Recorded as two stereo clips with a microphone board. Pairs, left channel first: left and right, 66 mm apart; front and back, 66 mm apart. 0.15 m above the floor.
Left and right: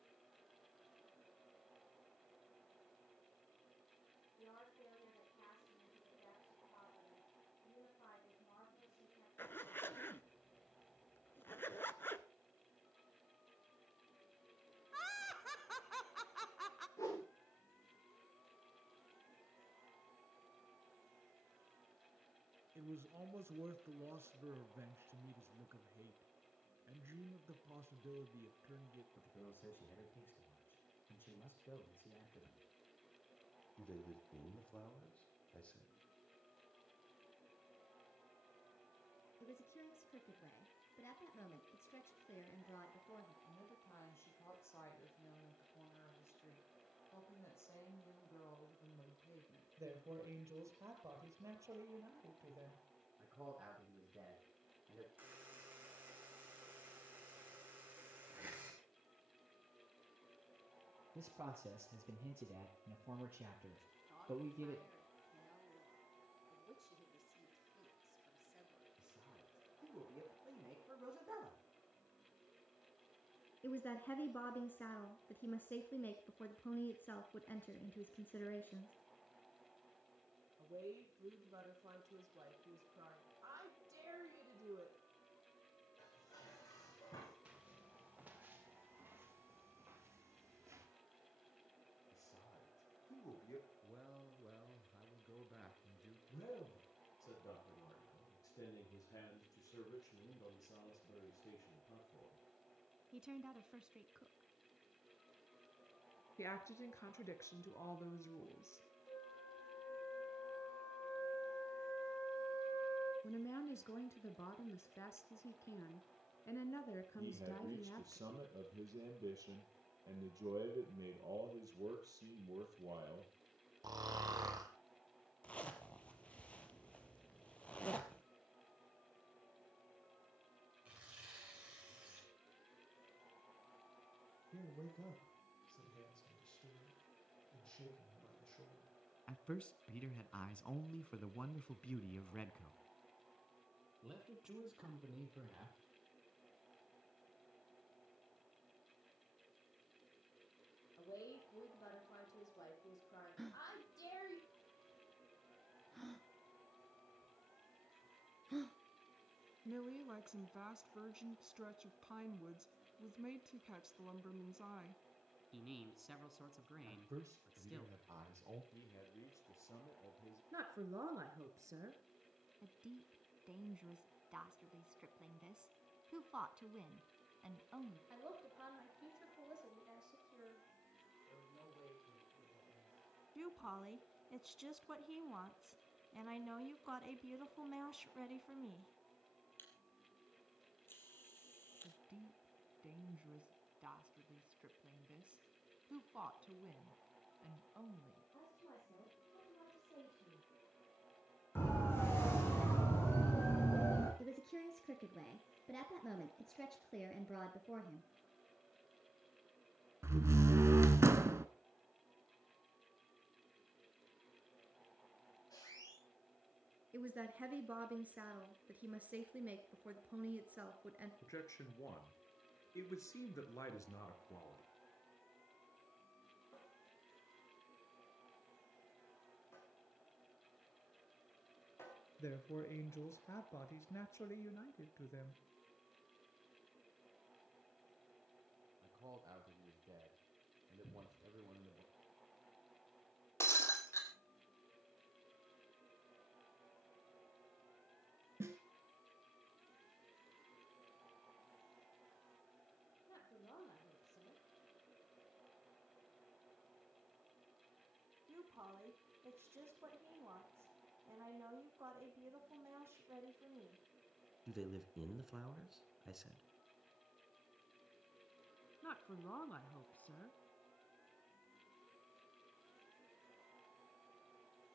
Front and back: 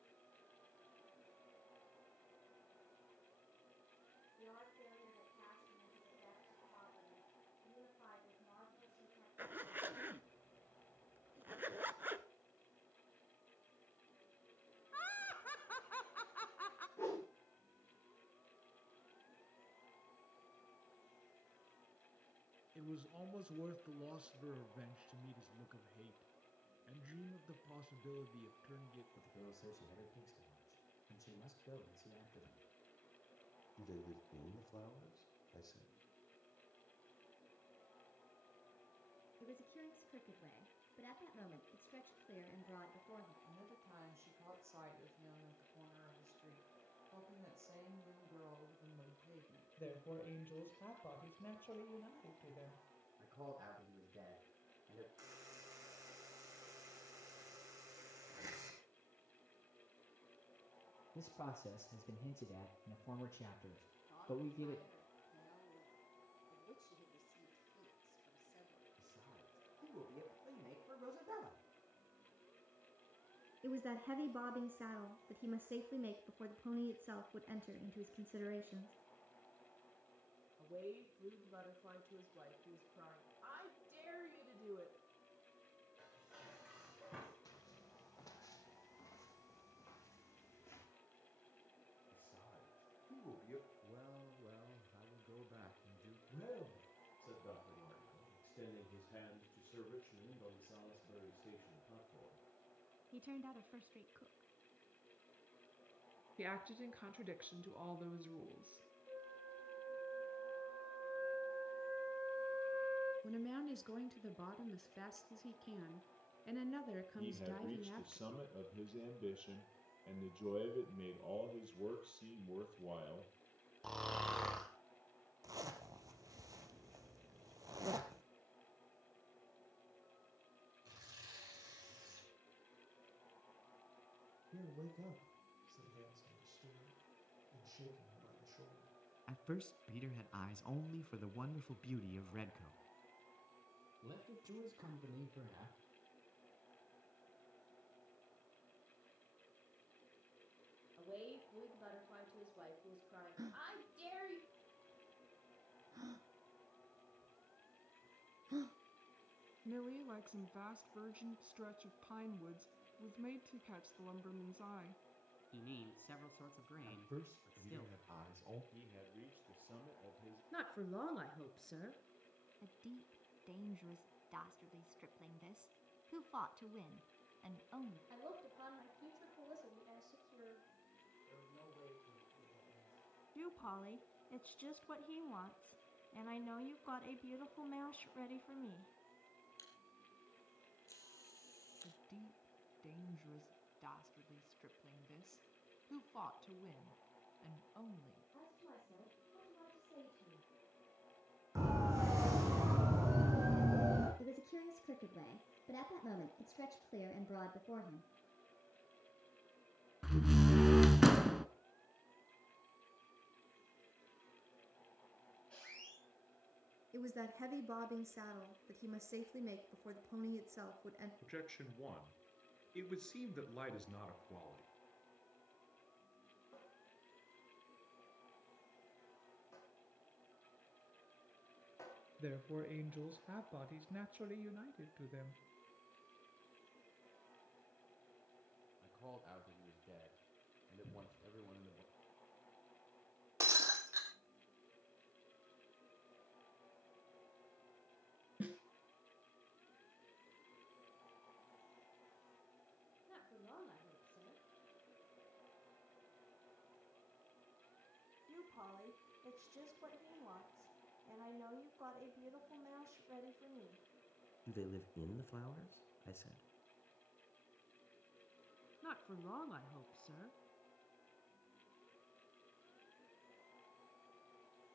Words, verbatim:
Beyond failure that cast him into the depths of poverty, unified with marvelously kept It was almost worth the loss of her revenge to meet his look of hate, and dream of the possibility of turning it. But the girl said she had her cakes to watch, and she must go and see after them. Do they live in the flowers? I said. It was a curious, crooked way, but at that moment it stretched clear and broad before her. And at the time she caught sight of him at the corner of the street, helping that same young girl over the muddy pavement. Therefore Angel's cat bodies naturally united to them. I called out that he was dead, and it... This process has been hinted at in a former chapter, but we give it... of which she had received hints from several. Besides, he will be a playmate for Rosabella. It was that heavy bobbing saddle that he must safely make before the pony itself would enter into his considerations. Away flew the butterfly to his wife, who was crying, "I dare you to do it!" Besides, he will be a... Well, well, I will go back and do... Well, said Doctor Martineau, extending his hand to Sir Richmond on the Salisbury station platform. He turned out a first-rate cook. He acted in contradiction to all those rules. When a man is going to the bottom as fast as he can, and another comes diving after him. He had reached the summit of his ambition, and the joy of it made all his work seem worthwhile. Here, wake up, said Hansel to Stuart, and shaking her by the shoulder. At first, Peter had eyes only for the wonderful beauty of Redcoat. Left it to his company, perhaps. Away flew the butterfly to his wife, who was crying, "I dare you!" Millie, like some vast virgin stretch of pine woods, was made to catch the lumberman's eye. He named several sorts of grain, At first, but still had eyes only. He had reached the summit of his... Not for long, I hope, sir. A deep, dangerous, dastardly stripling this, who fought to win, and owned. I looked upon my future felicity as secure. There was no way to improve it. Do, Polly. It's just what he wants, and I know you've got a beautiful mash ready for me. A deep, dangerous, dastardly stripling this, who fought to win, and only. As to myself, what do I to say to you? It was a curious, crooked way, but at that moment it stretched clear and broad before him. It was that heavy bobbing saddle that he must safely make before the pony itself would enter. Objection one. It would seem that light is not a quality. Therefore angels have bodies naturally united to them. I called out that he was dead, and at once everyone in the book... Not for long, I hope, sir. Do, Polly. It's just what he wants. And I know you've got a beautiful mash ready for me. Do they live in the flowers? I said. Not for long, I hope, sir.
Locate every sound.
4.4 s a woman speaking: 65° left, 7.5 m
9.4 s a zipper: 130° left, 0.6 m
14.9 s laughter: straight ahead, 1.1 m
17.0 s a whoosh: 55° left, 9.5 m
22.8 s a man speaking: 115° right, 1.6 m
29.1 s a man speaking: 35° left, 6.5 m
33.8 s a man speaking: 20° left, 5 m
39.4 s a woman speaking: 50° left, 2.5 m
43.4 s a woman speaking: 135° left, 7 m
49.8 s a man speaking: 55° right, 4 m
53.2 s a man speaking: 165° right, 7 m
55.2 s a buzzer: 155° right, 6 m
61.1 s a man speaking: 35° right, 3.5 m
63.8 s a woman speaking: 5° right, 7.5 m
69.0 s a man speaking: 170° right, 6 m
73.6 s a woman speaking: 135° left, 1.5 m
80.6 s a woman speaking: 125° right, 5 m
86.0 s dishes clattering: 105° left, 6.5 m
87.5 s footsteps: 20° right, 4.5 m; by 90.9 s 50° right, 4 m
92.1 s a man speaking: 65° left, 7.5 m
93.8 s a man speaking: straight behind, 2.5 m
96.3 s a man speaking: 70° left, 7.5 m
103.1 s a woman speaking: 155° right, 1.2 m
106.4 s a woman speaking: 120° left, 2 m
109.1 s a flute: 110° left, 6 m
113.2 s a woman speaking: 85° left, 2 m
117.2 s a man speaking: 105° right, 4 m
123.8 s snoring: 85° right, 2.5 m
125.4 s a zipper: 160° left, 1.7 m
130.8 s tearing paper: 160° right, 7.5 m
134.5 s a man speaking: 165° left, 8 m
139.3 s a man speaking: 50° left, 1.1 m
144.0 s a man speaking: 170° right, 5.5 m
151.0 s a woman speaking: 110° left, 5.5 m
153.4 s a gasp: 175° left, 1.0 m
159.7 s a woman speaking: 155° right, 1.0 m
165.5 s a man speaking: 5° right, 1.8 m
166.9 s a man speaking: 130° right, 5 m
168.7 s a man speaking: 120° left, 3.5 m
170.5 s a woman speaking: 85° right, 2.5 m
172.6 s a woman speaking: 135° right, 1.0 m
178.1 s a woman speaking: 170° right, 6.5 m
181.3 s a man speaking: 50° left, 9.5 m
183.3 s a woman speaking: 10° right, 1.1 m
189.6 s a camera shutter: 35° left, 3 m
191.8 s a woman speaking: 75° right, 1.4 m
198.3 s a woman speaking: 60° left, 8 m
201.6 s a siren: 145° left, 10 m; by 204.1 s 140° left, 8.5 m
204.2 s a woman speaking: 5° left, 2.0 m
210.0 s a door slam: 95° right, 1.0 m
215.5 s a squeak: 75° left, 8 m
216.9 s a woman speaking: 150° right, 2 m
221.2 s a man speaking: 80° left, 2.5 m
226.5 s a cupboard door: 40° left, 6.5 m
232.2 s a man speaking: 120° left, 1.8 m
238.8 s a man speaking: 100° right, 3.5 m
240.8 s a cupboard door: 55° left, 2.5 m
243.4 s breaking glass: 135° left, 2.5 m
248.4 s a snare drum: 120° right, 2 m
253.1 s a woman speaking: 70° left, 5 m
258.3 s a woman speaking: 140° right, 5.5 m
264.5 s a man speaking: 10° right, 1.7 m
268.8 s a woman speaking: 55° left, 1.2 m